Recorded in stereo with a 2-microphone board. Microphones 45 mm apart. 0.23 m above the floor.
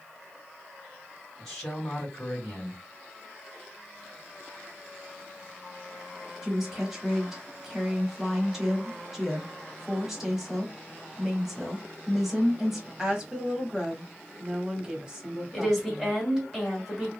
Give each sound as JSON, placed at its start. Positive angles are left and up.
{"t": 1.4, "sound": "a man speaking", "side_deg": 0, "distance_m": 1.9}
{"t": 6.4, "sound": "a woman speaking", "side_deg": -5, "distance_m": 1.1}
{"t": 13.0, "sound": "a woman speaking", "side_deg": -15, "distance_m": 0.9}
{"t": 15.5, "sound": "a woman speaking", "side_deg": 0, "distance_m": 1.6}